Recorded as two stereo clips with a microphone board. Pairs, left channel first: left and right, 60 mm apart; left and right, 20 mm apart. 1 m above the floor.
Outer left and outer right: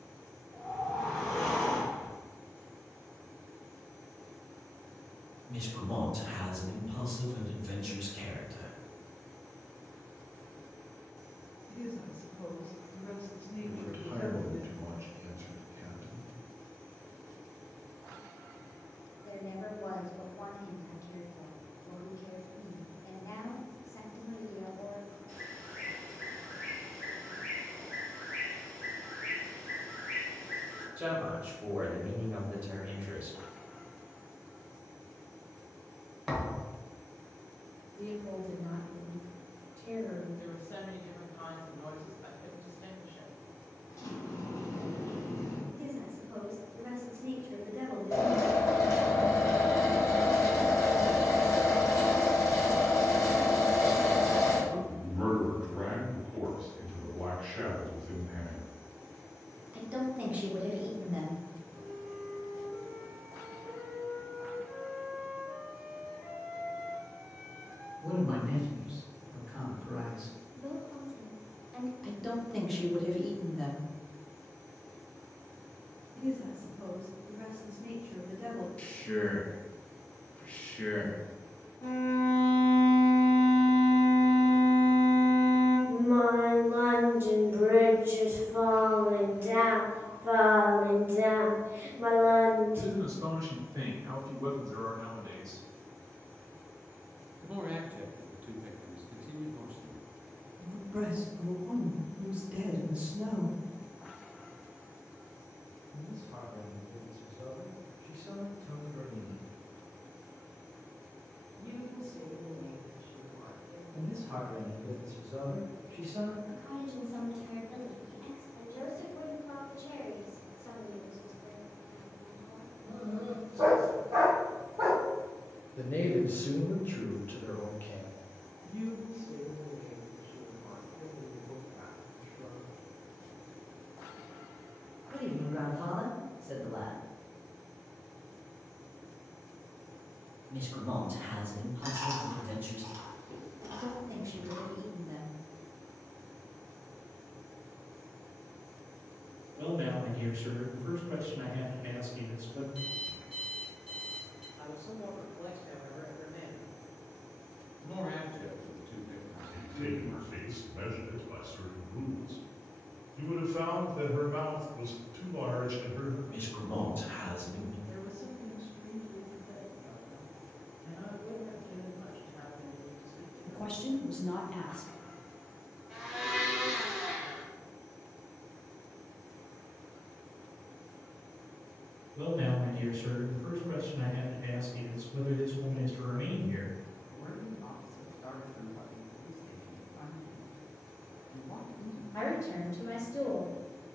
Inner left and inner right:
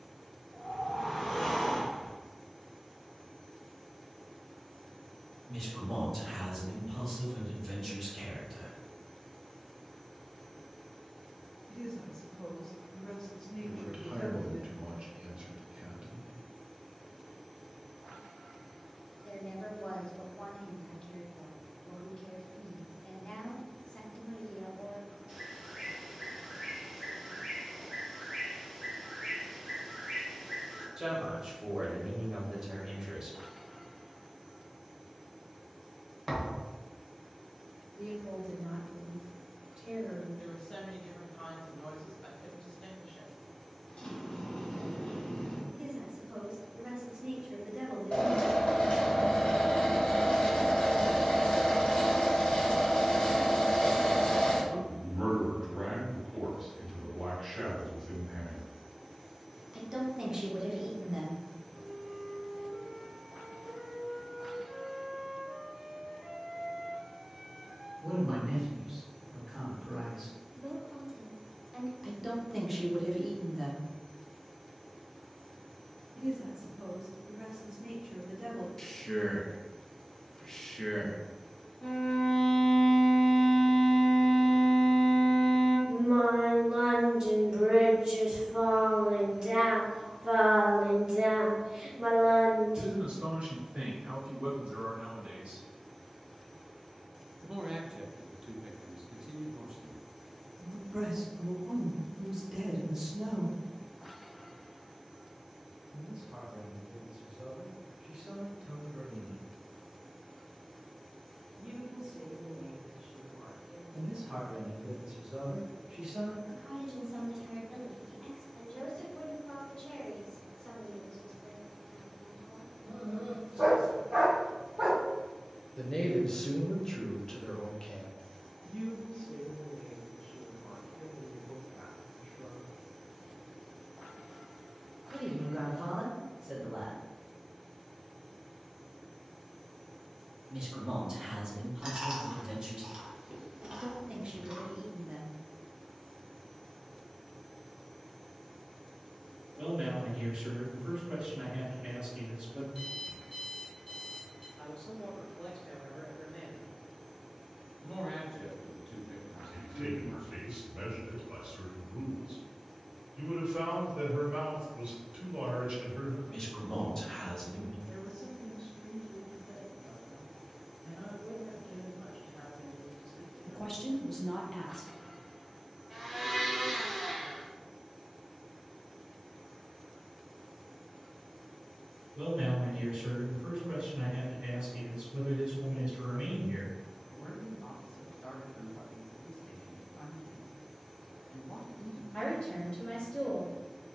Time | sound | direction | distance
0.5 | a whoosh | 5° left (ahead or behind) | 1.3 m
5.5 | a man speaking | centre (ahead or behind) | 1.6 m
11.7 | a woman speaking | 25° left (ahead or behind) | 0.7 m
13.6 | a man speaking | 50° right (ahead or behind) | 0.6 m
19.2 | a woman speaking | 55° left (ahead or behind) | 0.6 m
25.3 | a bird | 50° right (ahead or behind) | 1.3 m
31.0 | a man speaking | 30° right (ahead or behind) | 0.9 m
36.3 | a thud | 5° right (ahead or behind) | 0.7 m
38.0 | a woman speaking | 65° right (ahead or behind) | 1.5 m
40.4 | a woman speaking | 40° left (ahead or behind) | 0.8 m
43.9 | a sliding door | 55° left (ahead or behind) | 0.7 m
45.7 | a woman speaking | 45° right (ahead or behind) | 0.8 m
48.1 | a drill | 65° left (ahead or behind) | 0.9 m
54.7 | a man speaking | 5° right (ahead or behind) | 1.5 m
59.7 | a woman speaking | 25° right (ahead or behind) | 0.6 m
61.7 | a flute | 20° right (ahead or behind) | 1.2 m
68.0 | a man speaking | 10° right (ahead or behind) | 1.2 m
70.5 | a woman speaking | 10° right (ahead or behind) | 0.5 m
72.0 | a woman speaking | centre (ahead or behind) | 0.6 m
76.2 | a woman speaking | 25° right (ahead or behind) | 1.3 m
78.8 | a man speaking | 20° left (ahead or behind) | 0.5 m
81.8 | a violin | 40° left (ahead or behind) | 0.5 m
85.9 | singing | 35° right (ahead or behind) | 1.0 m
92.8 | a man speaking | 85° right | 1.2 m
97.4 | a man speaking | 25° right (ahead or behind) | 0.5 m
100.6 | a man speaking | 20° right (ahead or behind) | 0.7 m
105.9 | a man speaking | 75° right (ahead or behind) | 1.5 m
111.6 | a woman speaking | 50° right (ahead or behind) | 1.1 m
113.9 | a man speaking | 55° right (ahead or behind) | 1.2 m
116.5 | a woman speaking | 10° right (ahead or behind) | 1.4 m
118.5 | a woman speaking | 50° left (ahead or behind) | 1.0 m
122.9 | a dog barking | 70° right (ahead or behind) | 1.0 m
125.8 | a man speaking | 30° left (ahead or behind) | 0.5 m
128.6 | a woman speaking | 50° left (ahead or behind) | 0.9 m
135.1 | a man speaking | 10° right (ahead or behind) | 0.6 m
140.5 | a man speaking | 35° right (ahead or behind) | 0.9 m
141.8 | chewing | 50° right (ahead or behind) | 0.7 m
143.6 | a woman speaking | 60° right (ahead or behind) | 0.7 m
149.6 | a man speaking | 50° right (ahead or behind) | 1.3 m
152.8 | an alarm clock | 5° right (ahead or behind) | 1.2 m
154.6 | a man speaking | 45° left (ahead or behind) | 1.0 m
157.8 | a man speaking | 20° left (ahead or behind) | 1.4 m
159.5 | a man speaking | 75° right (ahead or behind) | 1.4 m
166.3 | a man speaking | 35° left (ahead or behind) | 1.0 m
167.9 | a woman speaking | 20° left (ahead or behind) | 0.6 m
173.5 | a woman speaking | 15° left (ahead or behind) | 0.7 m
175.9 | a blender | 10° right (ahead or behind) | 0.7 m
182.2 | a man speaking | 65° right (ahead or behind) | 1.6 m
187.1 | a man speaking | 60° left (ahead or behind) | 0.6 m
192.1 | a woman speaking | 55° left (ahead or behind) | 0.8 m